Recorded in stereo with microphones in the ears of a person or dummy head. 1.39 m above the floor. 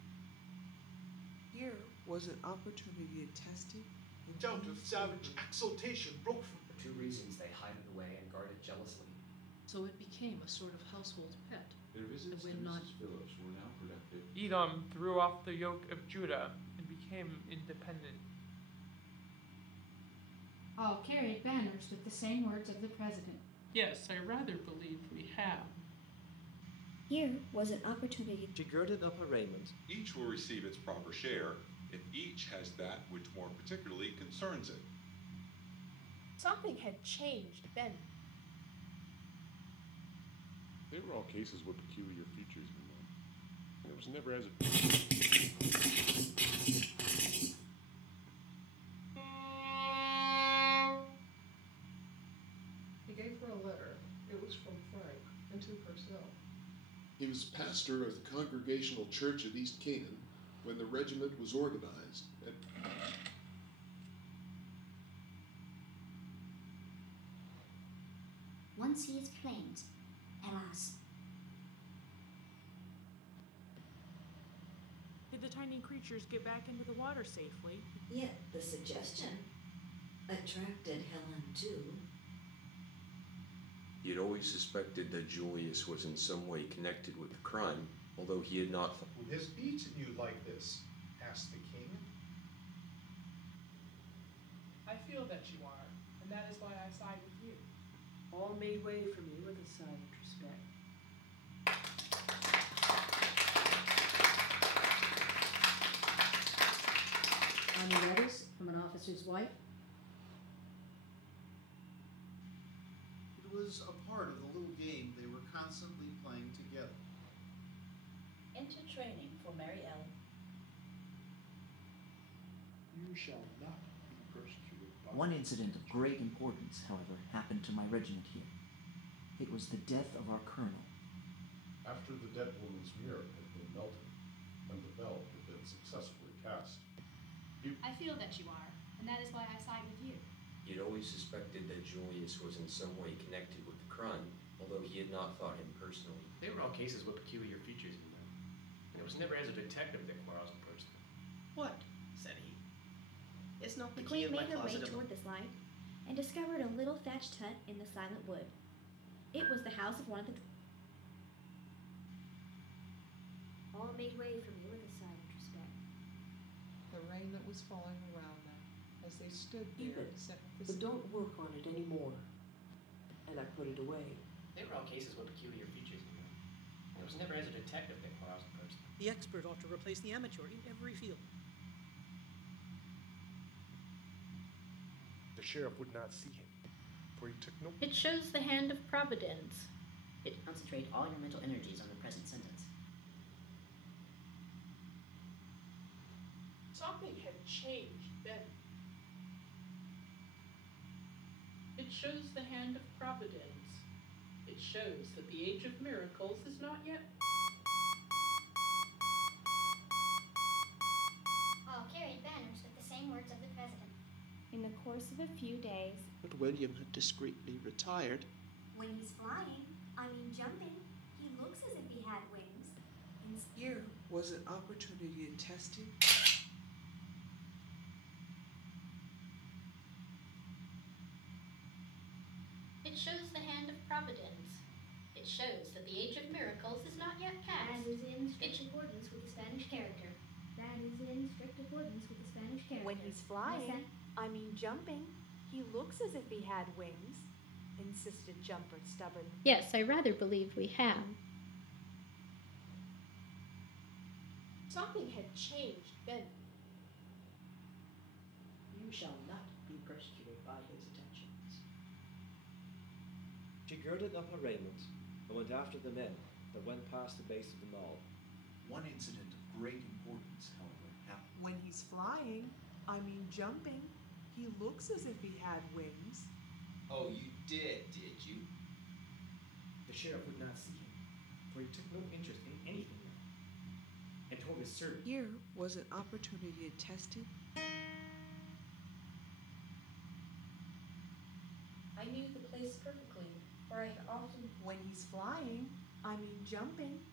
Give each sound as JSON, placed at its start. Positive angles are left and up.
{"t": 1.5, "sound": "a woman speaking", "side_deg": -20, "distance_m": 0.9}
{"t": 4.4, "sound": "a man speaking", "side_deg": -5, "distance_m": 4.5}
{"t": 6.7, "sound": "a man speaking", "side_deg": 10, "distance_m": 4.5}
{"t": 9.7, "sound": "a woman speaking", "side_deg": 60, "distance_m": 1.3}
{"t": 11.9, "sound": "a man speaking", "side_deg": -30, "distance_m": 5.5}
{"t": 14.3, "sound": "a woman speaking", "side_deg": 0, "distance_m": 1.0}
{"t": 20.8, "sound": "a woman speaking", "side_deg": 65, "distance_m": 1.1}
{"t": 23.7, "sound": "a woman speaking", "side_deg": -45, "distance_m": 1.7}
{"t": 27.1, "sound": "a woman speaking", "side_deg": 30, "distance_m": 0.8}
{"t": 28.6, "sound": "a man speaking", "side_deg": 75, "distance_m": 0.7}
{"t": 29.9, "sound": "a man speaking", "side_deg": 5, "distance_m": 2.5}
{"t": 36.4, "sound": "a woman speaking", "side_deg": -45, "distance_m": 0.7}
{"t": 40.9, "sound": "a man speaking", "side_deg": 20, "distance_m": 0.5}
{"t": 44.6, "sound": "writing", "side_deg": 5, "distance_m": 0.9}
{"t": 49.2, "sound": "a violin", "side_deg": -10, "distance_m": 2.5}
{"t": 53.1, "sound": "a woman speaking", "side_deg": -25, "distance_m": 8.0}
{"t": 57.2, "sound": "a man speaking", "side_deg": 25, "distance_m": 2.5}
{"t": 62.6, "sound": "a drawer", "side_deg": -45, "distance_m": 0.9}
{"t": 68.8, "sound": "a woman speaking", "side_deg": 85, "distance_m": 2.5}
{"t": 75.3, "sound": "a woman speaking", "side_deg": 75, "distance_m": 0.5}
{"t": 78.1, "sound": "a woman speaking", "side_deg": -15, "distance_m": 4.5}
{"t": 84.0, "sound": "a man speaking", "side_deg": 15, "distance_m": 1.4}
{"t": 89.1, "sound": "a man speaking", "side_deg": -15, "distance_m": 7.0}
{"t": 94.9, "sound": "a woman speaking", "side_deg": -15, "distance_m": 5.5}
{"t": 98.3, "sound": "a woman speaking", "side_deg": 15, "distance_m": 2.5}
{"t": 101.7, "sound": "a clap", "side_deg": 40, "distance_m": 2.0}
{"t": 107.7, "sound": "a woman speaking", "side_deg": 60, "distance_m": 0.9}
{"t": 113.4, "sound": "a man speaking", "side_deg": 70, "distance_m": 2.5}
{"t": 118.5, "sound": "a woman speaking", "side_deg": -15, "distance_m": 7.5}
{"t": 122.9, "sound": "a man speaking", "side_deg": -35, "distance_m": 3.5}
{"t": 125.1, "sound": "a man speaking", "side_deg": 70, "distance_m": 0.6}
{"t": 131.8, "sound": "a man speaking", "side_deg": -30, "distance_m": 6.5}
{"t": 137.8, "sound": "a woman speaking", "side_deg": -35, "distance_m": 3.0}
{"t": 140.7, "sound": "a man speaking", "side_deg": -5, "distance_m": 6.5}
{"t": 146.4, "sound": "a man speaking", "side_deg": 65, "distance_m": 2.0}
{"t": 151.6, "sound": "a man speaking", "side_deg": 5, "distance_m": 3.0}
{"t": 154.0, "sound": "a woman speaking", "side_deg": -5, "distance_m": 1.6}
{"t": 159.4, "sound": "a piano", "side_deg": -25, "distance_m": 5.0}
{"t": 163.7, "sound": "a woman speaking", "side_deg": 10, "distance_m": 3.5}
{"t": 166.9, "sound": "a woman speaking", "side_deg": 20, "distance_m": 1.7}
{"t": 169.8, "sound": "a woman speaking", "side_deg": 30, "distance_m": 1.4}
{"t": 174.6, "sound": "a man speaking", "side_deg": 25, "distance_m": 3.5}
{"t": 179.0, "sound": "a man speaking", "side_deg": -65, "distance_m": 0.6}
{"t": 185.4, "sound": "a man speaking", "side_deg": -10, "distance_m": 0.8}
{"t": 187.8, "sound": "a woman speaking", "side_deg": 10, "distance_m": 1.2}
{"t": 190.5, "sound": "a man speaking", "side_deg": 45, "distance_m": 1.3}
{"t": 196.7, "sound": "a woman speaking", "side_deg": -10, "distance_m": 6.5}
{"t": 201.8, "sound": "a woman speaking", "side_deg": -15, "distance_m": 4.5}
{"t": 207.2, "sound": "an alarm clock", "side_deg": 20, "distance_m": 0.6}
{"t": 211.7, "sound": "a woman speaking", "side_deg": -15, "distance_m": 7.0}
{"t": 214.5, "sound": "a woman speaking", "side_deg": 30, "distance_m": 0.7}
{"t": 216.2, "sound": "a woman speaking", "side_deg": -45, "distance_m": 0.8}
{"t": 218.7, "sound": "a woman speaking", "side_deg": 85, "distance_m": 3.0}
{"t": 223.6, "sound": "a woman speaking", "side_deg": -10, "distance_m": 3.0}
{"t": 226.0, "sound": "a camera shutter", "side_deg": -10, "distance_m": 4.0}
{"t": 232.8, "sound": "a woman speaking", "side_deg": -25, "distance_m": 4.5}
{"t": 237.6, "sound": "a woman speaking", "side_deg": -5, "distance_m": 7.5}
{"t": 240.6, "sound": "a woman speaking", "side_deg": 50, "distance_m": 1.4}
{"t": 242.8, "sound": "a woman speaking", "side_deg": 5, "distance_m": 1.0}
{"t": 249.4, "sound": "a woman speaking", "side_deg": 35, "distance_m": 0.5}
{"t": 254.7, "sound": "a woman speaking", "side_deg": -30, "distance_m": 1.4}
{"t": 258.7, "sound": "a man speaking", "side_deg": 0, "distance_m": 3.0}
{"t": 263.7, "sound": "a man speaking", "side_deg": 40, "distance_m": 1.3}
{"t": 268.6, "sound": "a man speaking", "side_deg": 10, "distance_m": 4.0}
{"t": 271.4, "sound": "a woman speaking", "side_deg": 70, "distance_m": 1.0}
{"t": 276.9, "sound": "a man speaking", "side_deg": -25, "distance_m": 4.5}
{"t": 279.9, "sound": "a man speaking", "side_deg": 35, "distance_m": 2.5}
{"t": 285.1, "sound": "a woman speaking", "side_deg": -10, "distance_m": 0.6}
{"t": 287.6, "sound": "a guitar", "side_deg": 45, "distance_m": 1.2}
{"t": 292.0, "sound": "a woman speaking", "side_deg": 5, "distance_m": 5.0}
{"t": 294.6, "sound": "a woman speaking", "side_deg": 15, "distance_m": 2.0}